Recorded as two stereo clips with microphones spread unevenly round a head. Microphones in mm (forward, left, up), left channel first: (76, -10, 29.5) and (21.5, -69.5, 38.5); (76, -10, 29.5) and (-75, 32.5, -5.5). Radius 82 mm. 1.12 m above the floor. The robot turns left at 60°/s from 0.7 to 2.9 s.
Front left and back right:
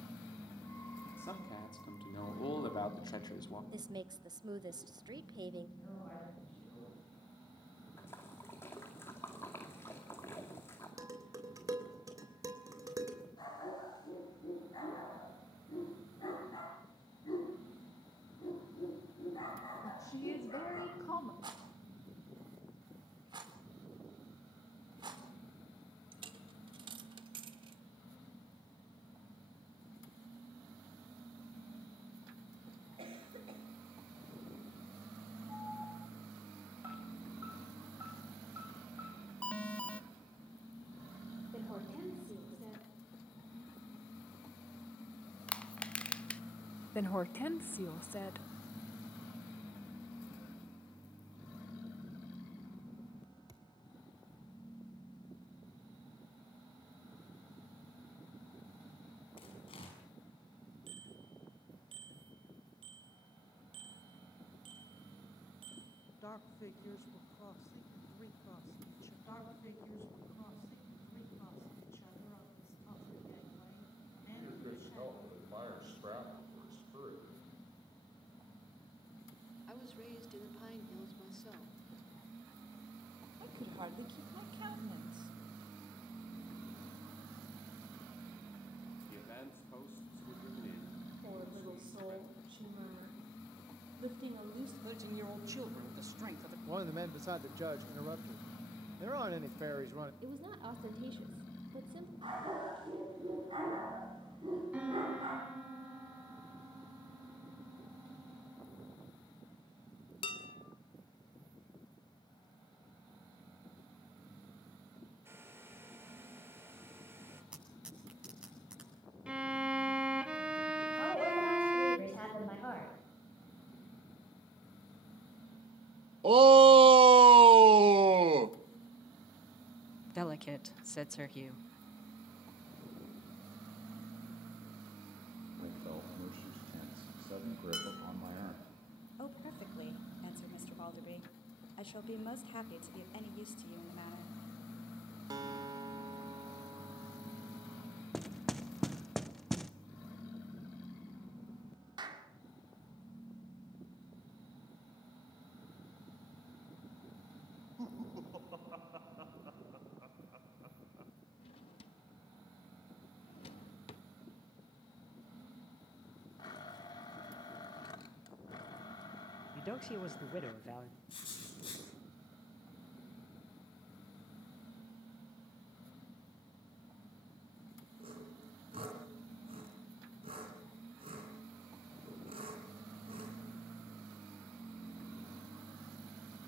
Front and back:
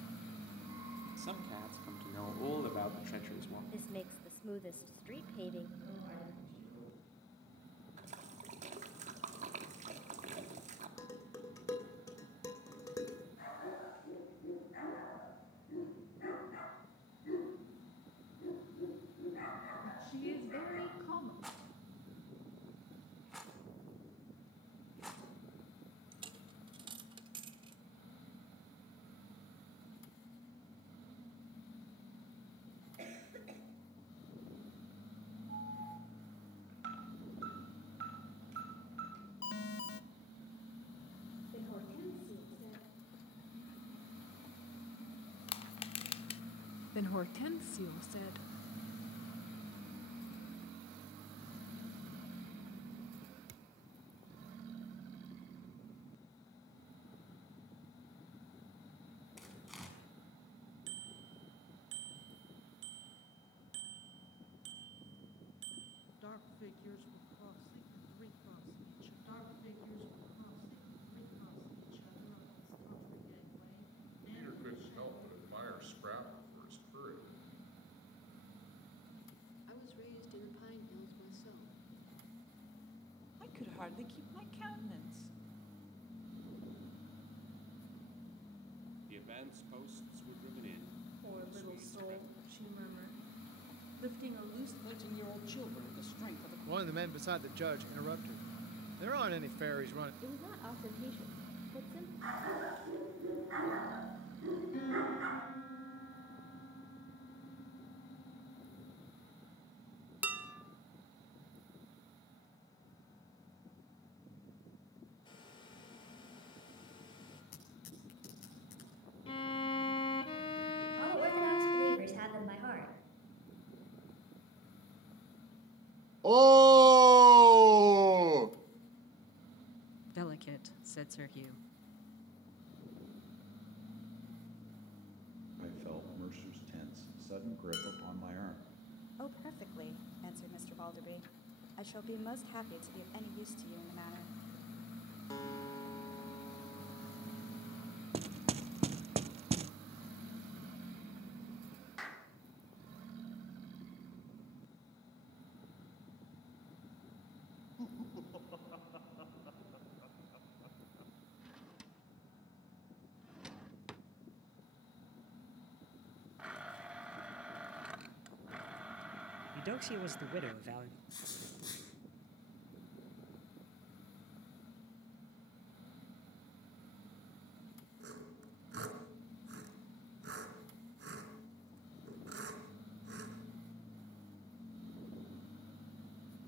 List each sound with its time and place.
1.2 s a man speaking: 120° left, 3 m; by 3.6 s 15° left, 3 m
3.7 s a woman speaking: 105° right, 1.2 m
5.8 s a man speaking: 130° left, 9.5 m
8.0 s a splash: 120° left, 2 m
11.0 s dishes clattering: 85° right, 3 m
13.4 s a dog barking: 20° left, 8.5 m
19.8 s a woman speaking: 5° left, 2 m
21.4 s a rattle: 110° right, 4 m
26.1 s a dropped coin: 130° right, 1.5 m
33.0 s a cough: 155° right, 2.5 m
35.5 s an alarm: 155° left, 8 m
39.4 s an alarm: 30° right, 1.0 m
41.5 s a woman speaking: 60° right, 4 m
45.5 s crushing: 30° right, 0.9 m
47.0 s a woman speaking: 15° right, 0.8 m
53.5 s a thud: 165° left, 0.9 m
59.4 s tearing paper: 75° left, 6 m
60.9 s a bicycle bell: straight behind, 5 m
66.2 s a man speaking: straight ahead, 1.3 m
69.2 s a man speaking: 10° right, 8 m
74.3 s a man speaking: 165° left, 5 m
79.7 s a woman speaking: 35° right, 3 m
83.4 s a woman speaking: 105° right, 2 m
89.1 s a man speaking: 120° left, 2.5 m
91.2 s a woman speaking: 170° right, 3 m
94.8 s a man speaking: 85° right, 2.5 m
96.7 s a man speaking: 165° left, 0.6 m
100.2 s a woman speaking: 115° right, 1.3 m
102.2 s a dog barking: 170° left, 6 m
104.7 s a piano: 60° right, 7.5 m
110.2 s dishes clattering: 80° left, 1.6 m
115.2 s a hair dryer: 75° right, 3.5 m
117.5 s tearing paper: 55° right, 8 m
119.3 s a violin: 60° right, 0.9 m
121.0 s a woman speaking: 130° left, 6 m
126.2 s a shout: 130° right, 0.6 m
130.1 s a woman speaking: 35° right, 0.5 m
135.6 s a man speaking: 150° right, 1.6 m
137.7 s dishes clattering: 55° right, 6.5 m
139.2 s a woman speaking: 50° left, 1.3 m
145.3 s a guitar: 90° right, 0.8 m
148.1 s knocking: 130° left, 0.5 m
152.0 s a clap: 105° right, 3 m
157.8 s laughter: 85° right, 1.4 m
161.4 s a drawer: 75° left, 0.6 m
166.4 s a blender: 65° left, 0.8 m
169.5 s a man speaking: 130° left, 0.5 m
171.1 s writing: 50° left, 8 m
178.0 s sawing: 170° right, 4 m